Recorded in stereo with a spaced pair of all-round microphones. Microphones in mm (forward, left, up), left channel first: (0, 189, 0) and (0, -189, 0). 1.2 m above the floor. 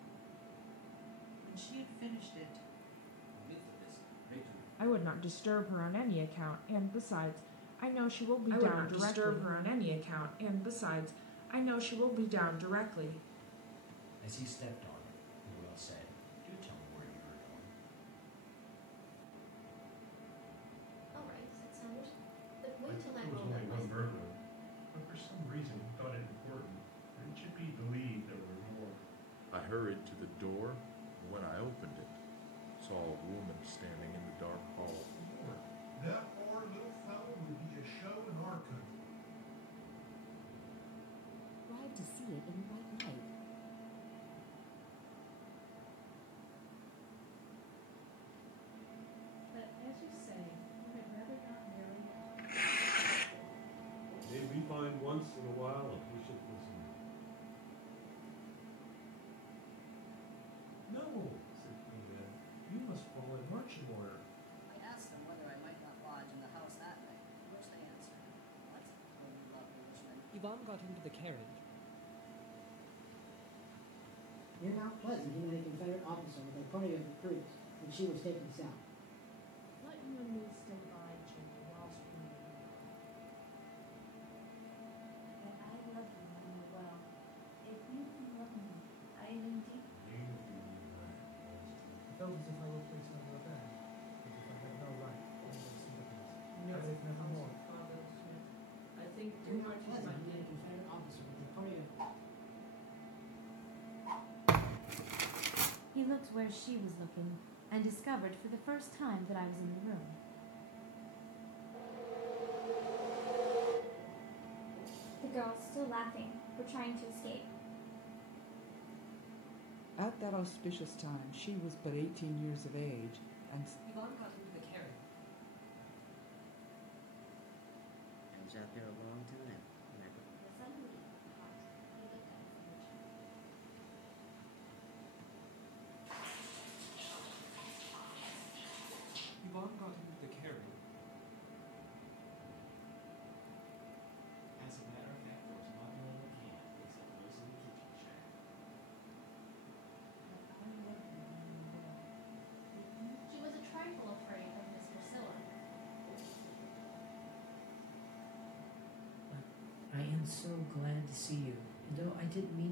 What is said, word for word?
When she had finished it, I would not disturb her on any account, and besides, I know she will be I down directly. I would not disturb her on any account, and besides, I know she will be down directly. As he stepped on her, Will said, "Do tell me where you are going." All right, said Saunders. But wait till I roll that one burglar, but for some reason he thought it important that it should be believed there were more. I hurried to the door, and when I opened it, saw a woman standing in the dark hall. That poor little fellow would be a show in our country. Glad to see it in bright light. But as you say, you had rather not marry him. May we find once in a while a bishop listening? No, said Queen Anne. You must fall in marching order. I asked them whether I might not lodge in the house that night, to which they answered, "What? Oh, you love Englishmen." Yvonne got into the carriage. Near Mount Pleasant, he met a Confederate officer with a party of recruits, and she was taken south. Let you and me stay by, Jimmy, whilst we meet. And I love you, Manuel. If you can love me, I am indeed. I felt as if I were placed under a ban, as if I had no right or no sympathies, no, as if never more. Father Smith, I think too much is my dear Confederate officer with a party of... He looked where she was looking, and discovered for the first time that I was in the room. The girls, still laughing, were trying to escape. At that auspicious time, she was but eighteen years of age, and Yvonne got into the carriage. I was out there a long time. Suddenly, hot, he looked at his image. Yvonne got into the carriage. As a matter of fact, there was nothing in the camp except those in the kitchen shack. She was a trifle afraid of Miss Priscilla. I am so glad to see you, and though I didn't mean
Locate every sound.
1.4 s a woman speaking: 65° right (ahead or behind), 2.5 m
3.3 s a man speaking: 80° right, 1.9 m
4.8 s a woman speaking: 50° left (ahead or behind), 0.5 m
8.5 s a woman speaking: 40° right (ahead or behind), 1.2 m
14.2 s a man speaking: 20° left (ahead or behind), 3 m
21.1 s a woman speaking: 25° right (ahead or behind), 5.5 m
22.9 s a man speaking: 40° right (ahead or behind), 5 m
29.5 s a man speaking: 35° right (ahead or behind), 1.0 m
35.2 s a man speaking: 40° right (ahead or behind), 6 m
41.7 s a woman speaking: 10° left (ahead or behind), 0.7 m
43.0 s a snare drum: 30° left (ahead or behind), 0.5 m
49.5 s a woman speaking: 30° right (ahead or behind), 1.6 m
52.4 s tearing paper: 25° left (ahead or behind), 0.6 m
54.2 s a man speaking: 5° right (ahead or behind), 3.5 m
60.9 s a man speaking: 50° left (ahead or behind), 1.5 m
64.7 s a man speaking: 85° right, 1.6 m
70.3 s a man speaking: 15° right (ahead or behind), 0.5 m
74.6 s a man speaking: 5° left (ahead or behind), 1.9 m
79.8 s a woman speaking: 5° right (ahead or behind), 1.4 m
85.4 s a woman speaking: 5° left (ahead or behind), 3.5 m
89.9 s a man speaking: 20° right (ahead or behind), 5 m
92.1 s a man speaking: 5° right (ahead or behind), 4 m
96.5 s a woman speaking: 30° right (ahead or behind), 4.5 m
99.4 s a man speaking: 50° right (ahead or behind), 2.5 m
102.0 s a whoosh: 20° right (ahead or behind), 2.5 m
104.5 s tearing paper: 55° right (ahead or behind), 0.6 m
106.0 s a woman speaking: 70° right (ahead or behind), 0.6 m
111.7 s a whoosh: 30° right (ahead or behind), 5.5 m
115.2 s a woman speaking: 5° left (ahead or behind), 2.5 m
120.0 s a woman speaking: 15° left (ahead or behind), 0.8 m
123.9 s a man speaking: 75° right (ahead or behind), 3 m
128.3 s a man speaking: 30° left (ahead or behind), 0.9 m
130.3 s a woman speaking: 35° right (ahead or behind), 3 m
136.1 s dripping: 15° right (ahead or behind), 2 m
139.4 s a man speaking: 65° right (ahead or behind), 1.3 m
144.6 s a man speaking: 50° right (ahead or behind), 5 m
150.3 s a woman speaking: 70° right (ahead or behind), 2 m
153.3 s a woman speaking: 65° right (ahead or behind), 1.9 m
159.3 s a man speaking: 20° right (ahead or behind), 2 m